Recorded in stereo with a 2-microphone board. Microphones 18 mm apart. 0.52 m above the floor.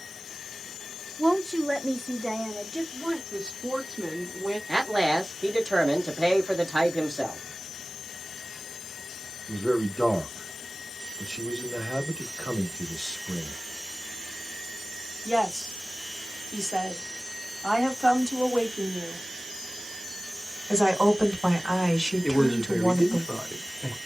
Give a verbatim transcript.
Won't you let me see Diana just once? The sportsman went. At last, he determined to pay for the type himself. It was very dark, but she was in the habit of coming to this spring. Yes, he said, I have come to awaken you. As I opened my eyes, she it turned to one of the...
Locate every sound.
1.2 s a woman speaking: 10° right (ahead or behind), 0.7 m; by 3.2 s 5° right (ahead or behind), 1.2 m
3.3 s a woman speaking: 40° right (ahead or behind), 0.9 m
4.7 s a man speaking: 15° right (ahead or behind), 1.4 m
9.5 s a man speaking: 15° right (ahead or behind), 0.8 m
15.2 s a woman speaking: 10° left (ahead or behind), 1.0 m
20.7 s a woman speaking: 30° right (ahead or behind), 1.9 m
22.2 s a man speaking: 20° left (ahead or behind), 1.0 m